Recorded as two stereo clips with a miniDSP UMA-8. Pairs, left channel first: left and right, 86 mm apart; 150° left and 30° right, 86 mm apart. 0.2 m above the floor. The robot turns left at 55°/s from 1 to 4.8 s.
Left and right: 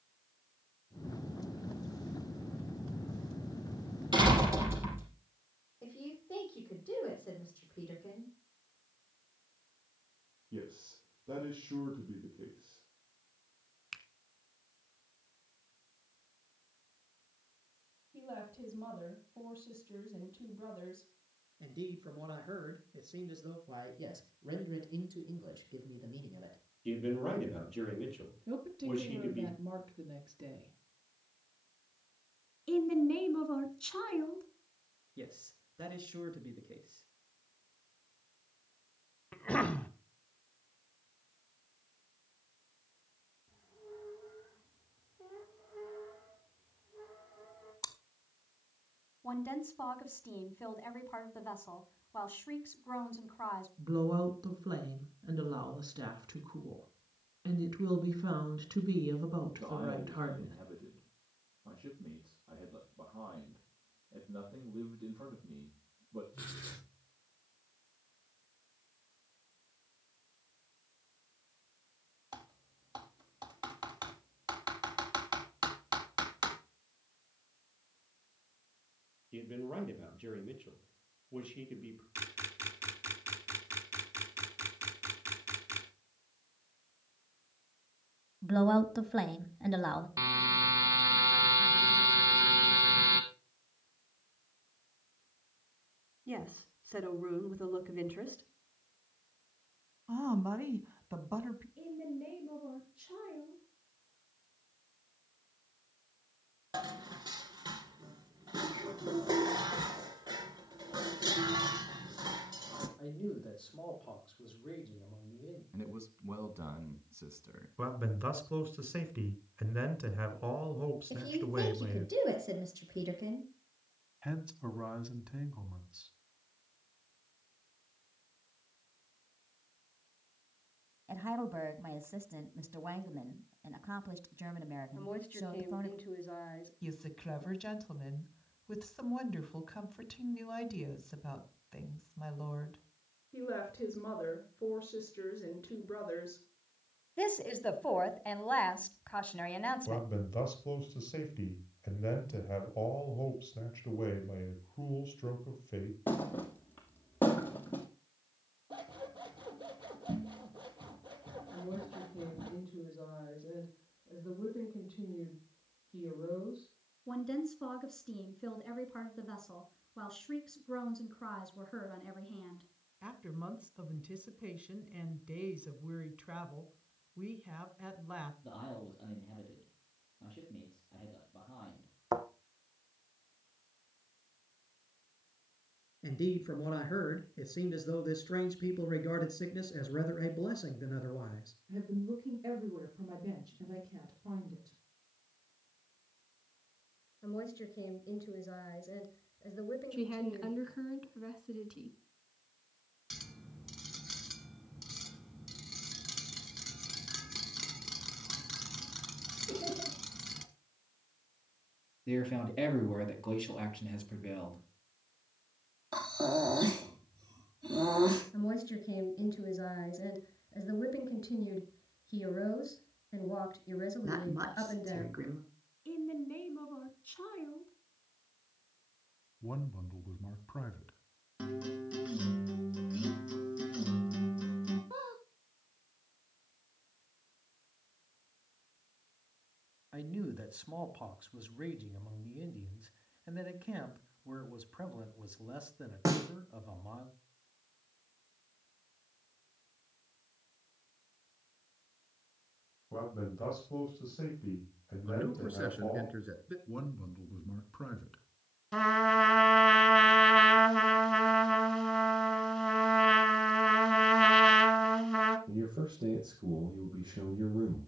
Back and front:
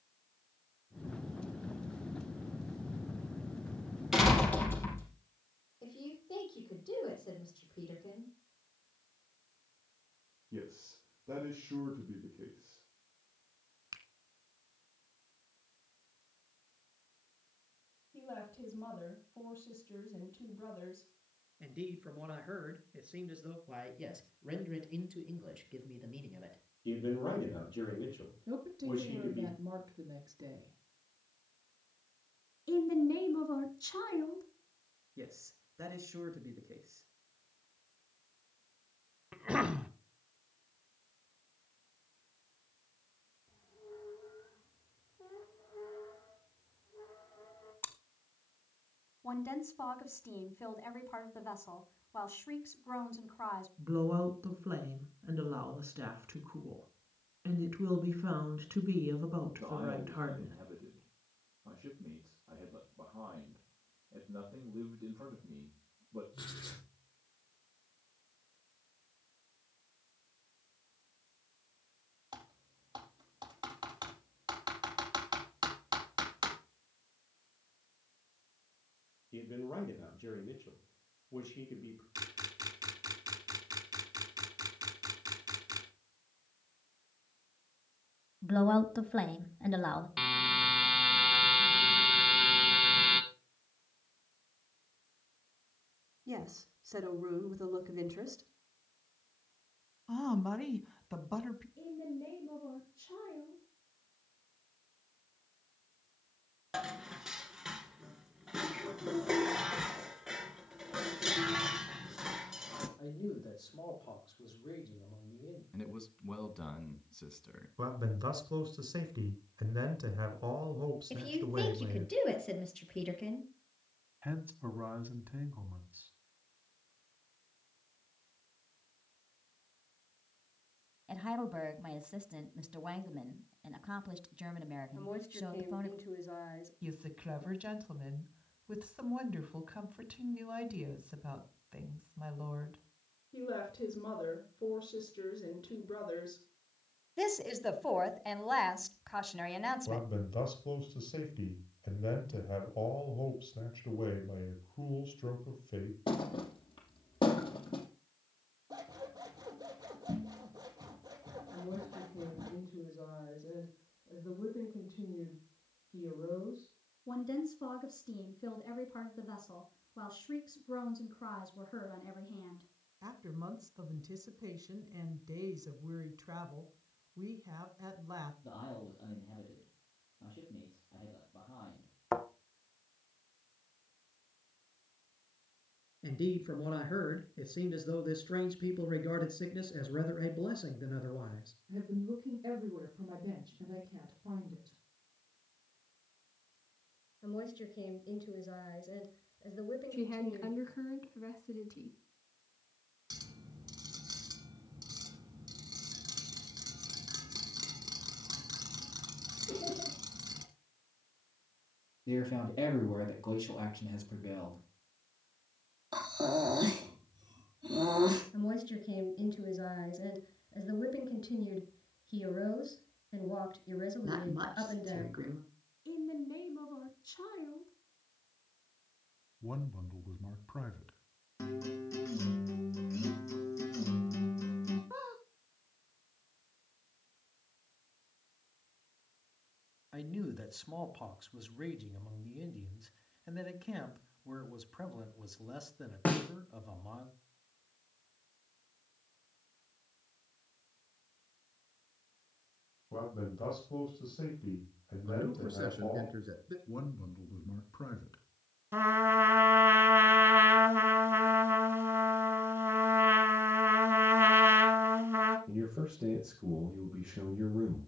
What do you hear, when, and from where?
4.1 s a door slam: 115° right, 5 m; by 5.0 s 155° right, 5 m
5.8 s a woman speaking: 160° left, 8.5 m
10.5 s a man speaking: 80° right, 4.5 m
13.9 s a finger snap: 5° right, 1.6 m
18.1 s a woman speaking: 150° right, 6.5 m
21.6 s a man speaking: 105° right, 3.5 m
23.7 s a man speaking: 115° right, 4.5 m
26.9 s a man speaking: 175° left, 6.5 m
28.5 s a woman speaking: 65° right, 3.5 m
32.7 s a woman speaking: 170° left, 2.5 m
35.2 s a man speaking: 75° right, 3 m
39.3 s a cough: 35° left, 1.1 m
43.5 s a squeak: 170° right, 8 m
47.8 s chewing: 95° left, 0.7 m
49.2 s a woman speaking: 130° left, 1.6 m
53.8 s a woman speaking: 85° right, 2.5 m
59.6 s a man speaking: 75° right, 7 m
66.3 s writing: 155° left, 7.5 m
72.3 s typing on a keyboard: 60° right, 1.8 m
79.3 s a man speaking: 165° right, 4.5 m
82.2 s a camera shutter: 45° right, 1.8 m
88.4 s a woman speaking: straight behind, 1.2 m
90.2 s a buzzer: 115° right, 1.3 m
96.3 s a woman speaking: 30° right, 1.6 m
100.1 s a woman speaking: 130° right, 1.3 m
101.8 s a woman speaking: 165° right, 4.5 m
106.7 s dishes clattering: 115° right, 1.7 m
113.0 s a man speaking: 170° left, 8 m
115.7 s a man speaking: 135° right, 1.8 m
117.8 s a man speaking: 30° right, 2 m
121.1 s a woman speaking: 135° right, 4 m
124.2 s a man speaking: 30° right, 1.3 m
131.1 s a woman speaking: 95° right, 1.3 m
134.9 s a woman speaking: 140° left, 1.5 m
136.8 s a woman speaking: 15° left, 1.5 m
143.3 s a woman speaking: 150° left, 3.5 m
147.2 s a woman speaking: 60° left, 1.1 m
149.9 s a man speaking: 145° left, 3.5 m
156.1 s a thud: 160° left, 2.0 m
158.7 s scissors: 70° right, 2 m
161.5 s a woman speaking: 170° right, 7.5 m
167.1 s a woman speaking: 175° left, 2.5 m
173.0 s a woman speaking: 20° right, 1.5 m
178.4 s a man speaking: 170° left, 4.5 m
182.1 s a thud: 130° right, 1.2 m
186.0 s a man speaking: 130° left, 3 m
191.7 s a woman speaking: 55° right, 3.5 m
197.2 s a woman speaking: 140° left, 3 m
199.9 s a woman speaking: 170° right, 2.5 m
203.1 s a clink: 5° right, 1.5 m
209.5 s laughter: 175° right, 4.5 m
212.1 s a man speaking: 170° left, 4.5 m
215.9 s breathing: 60° right, 3 m
218.3 s a woman speaking: 135° left, 3 m
224.0 s a woman speaking: 45° right, 2.0 m
225.8 s a woman speaking: 155° left, 2.5 m
229.4 s a man speaking: 95° left, 1.0 m
231.4 s a guitar: 165° right, 3 m
234.9 s a squeak: 90° right, 2.5 m
239.9 s a man speaking: 120° right, 1.6 m
246.1 s a snare drum: 140° right, 2.5 m
252.9 s a man speaking: 150° left, 8 m
255.1 s a man speaking: 20° right, 2.5 m
256.7 s a man speaking: 175° left, 2.0 m
258.7 s a trumpet: 5° left, 1.9 m
265.5 s a man speaking: 105° right, 4.5 m